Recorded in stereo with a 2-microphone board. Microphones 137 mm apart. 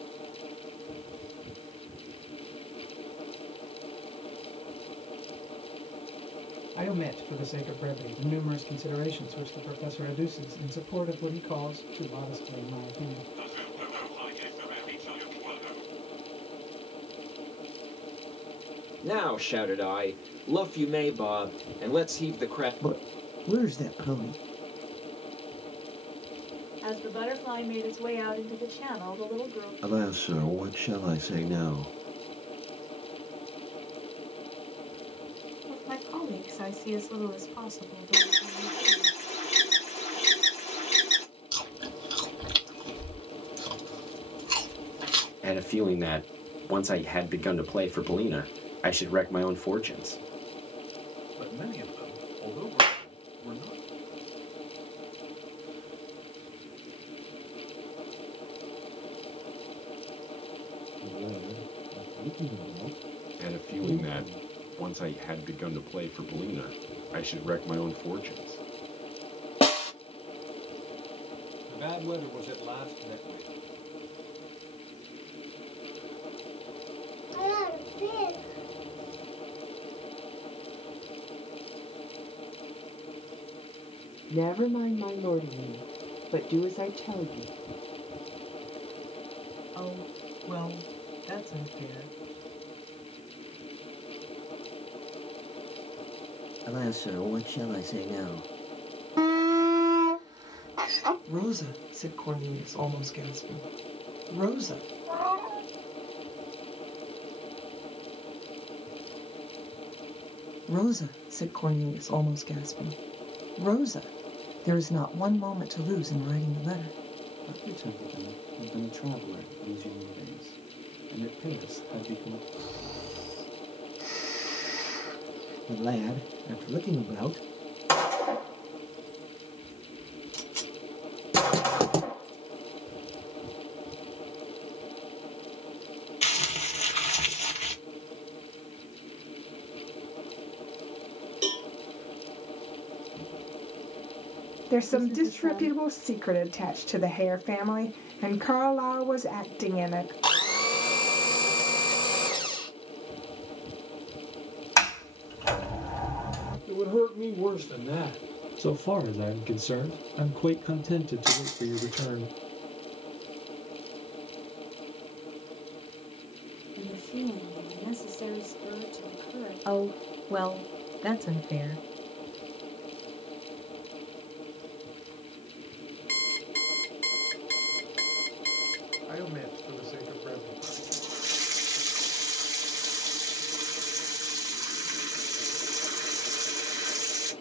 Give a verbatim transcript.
I omit, for the sake of brevity, the numerous considerations which the professor adduces in support of what he calls, too modestly in my opinion, "Now," shouted I, "luff you may, Bob, and let's heave the crap." But where's that pony? As the butterfly made its way out into the channel, the little girl... Alas, sir, what shall I say now? With my colleagues, I see as little as possible. I had a feeling that, once I had begun to play for Polina, I should wreck my own fortunes. But many of them, although were, were not. I had a feeling that, once I had begun to play for Polina, I should wreck my own fortunes. The bad weather was at last met with. Never mind my lording me, but do as I tell you. Oh, well, that's unfair. Alas, sir, what shall I say now? Rosa, said Cornelius, almost gasping. Rosa. Rosa, said Cornelius, almost gasping. Rosa. There is not one moment to lose in writing the letter. Doctor Templeton had been a traveler in his younger days, and at Paris had become a... The lad, after looking about, There's some disreputable secret attached to the Hare family, and Carlyle was acting in it. It would hurt me worse than that. So far as I'm concerned, I'm quite contented to wait for your return. And the feeling gave a necessary spur to the courage. Oh, well, that's unfair. I omit, for the sake of brevity.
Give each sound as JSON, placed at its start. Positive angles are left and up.
{"t": 6.8, "sound": "a man speaking", "side_deg": 50, "distance_m": 1.6}
{"t": 13.4, "sound": "whispering", "side_deg": -50, "distance_m": 1.2}
{"t": 19.0, "sound": "a man speaking", "side_deg": 0, "distance_m": 1.2}
{"t": 22.8, "sound": "a man speaking", "side_deg": 25, "distance_m": 0.6}
{"t": 26.8, "sound": "a woman speaking", "side_deg": 15, "distance_m": 1.2}
{"t": 29.8, "sound": "a man speaking", "side_deg": -20, "distance_m": 0.5}
{"t": 35.7, "sound": "a woman speaking", "side_deg": 10, "distance_m": 1.6}
{"t": 38.1, "sound": "an alarm", "side_deg": 50, "distance_m": 0.7}
{"t": 41.5, "sound": "chewing", "side_deg": -35, "distance_m": 0.9}
{"t": 45.4, "sound": "a man speaking", "side_deg": 20, "distance_m": 0.9}
{"t": 51.4, "sound": "a man speaking", "side_deg": 25, "distance_m": 1.3}
{"t": 52.8, "sound": "a clap", "side_deg": -40, "distance_m": 0.5}
{"t": 61.0, "sound": "a man speaking", "side_deg": -50, "distance_m": 1.6}
{"t": 63.4, "sound": "a man speaking", "side_deg": 10, "distance_m": 0.6}
{"t": 69.6, "sound": "a snare drum", "side_deg": 45, "distance_m": 1.2}
{"t": 71.7, "sound": "a man speaking", "side_deg": -45, "distance_m": 1.5}
{"t": 77.3, "sound": "a child speaking", "side_deg": 80, "distance_m": 1.1}
{"t": 84.3, "sound": "a woman speaking", "side_deg": 40, "distance_m": 0.8}
{"t": 89.8, "sound": "a woman speaking", "side_deg": 15, "distance_m": 1.5}
{"t": 96.7, "sound": "a man speaking", "side_deg": 20, "distance_m": 0.6}
{"t": 99.2, "sound": "a shout", "side_deg": -30, "distance_m": 0.6}
{"t": 101.3, "sound": "a woman speaking", "side_deg": 5, "distance_m": 1.7}
{"t": 105.1, "sound": "a cat meowing", "side_deg": -25, "distance_m": 0.6}
{"t": 110.7, "sound": "a woman speaking", "side_deg": 25, "distance_m": 0.5}
{"t": 117.5, "sound": "a man speaking", "side_deg": 30, "distance_m": 0.9}
{"t": 122.5, "sound": "snoring", "side_deg": 15, "distance_m": 1.7}
{"t": 125.7, "sound": "a man speaking", "side_deg": 0, "distance_m": 0.5}
{"t": 127.9, "sound": "a gunshot", "side_deg": 15, "distance_m": 1.2}
{"t": 131.3, "sound": "writing", "side_deg": -40, "distance_m": 0.6}
{"t": 136.2, "sound": "crumpling", "side_deg": 50, "distance_m": 0.7}
{"t": 141.4, "sound": "a cowbell", "side_deg": -60, "distance_m": 0.7}
{"t": 143.2, "sound": "typing on a keyboard", "side_deg": 25, "distance_m": 0.6}
{"t": 144.7, "sound": "a woman speaking", "side_deg": 20, "distance_m": 0.6}
{"t": 150.2, "sound": "a blender", "side_deg": 35, "distance_m": 0.6}
{"t": 154.8, "sound": "a sliding door", "side_deg": 20, "distance_m": 0.8}
{"t": 156.7, "sound": "a man speaking", "side_deg": 30, "distance_m": 1.3}
{"t": 158.6, "sound": "a man speaking", "side_deg": 50, "distance_m": 1.7}
{"t": 161.2, "sound": "breaking glass", "side_deg": -25, "distance_m": 0.6}
{"t": 166.8, "sound": "a woman speaking", "side_deg": 40, "distance_m": 1.2}
{"t": 169.7, "sound": "a woman speaking", "side_deg": -5, "distance_m": 0.5}
{"t": 176.1, "sound": "an alarm clock", "side_deg": 15, "distance_m": 0.6}
{"t": 179.1, "sound": "a man speaking", "side_deg": 5, "distance_m": 1.6}
{"t": 180.6, "sound": "a running tap", "side_deg": -25, "distance_m": 0.6}